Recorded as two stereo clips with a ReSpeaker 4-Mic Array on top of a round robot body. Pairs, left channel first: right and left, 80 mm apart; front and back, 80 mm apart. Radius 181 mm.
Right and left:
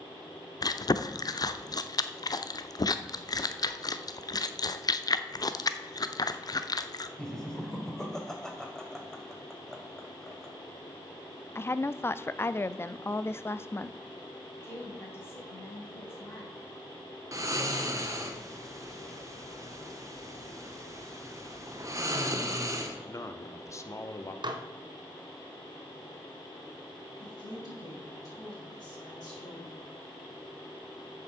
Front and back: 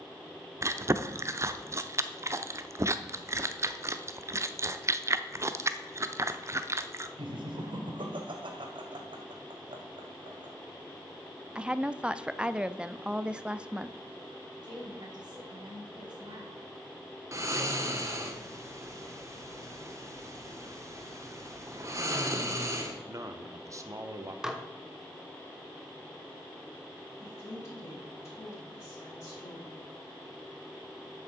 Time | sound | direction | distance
0.6 | chewing | 125° right | 0.8 m
7.2 | laughter | 175° right | 2.5 m
11.6 | a woman speaking | 115° right | 0.7 m
14.6 | a woman speaking | 150° right | 4 m
17.3 | snoring | 135° left | 1.9 m
23.1 | a man speaking | 135° right | 1.3 m
24.4 | dishes clattering | 95° left | 1.3 m
27.2 | a woman speaking | 50° right | 4 m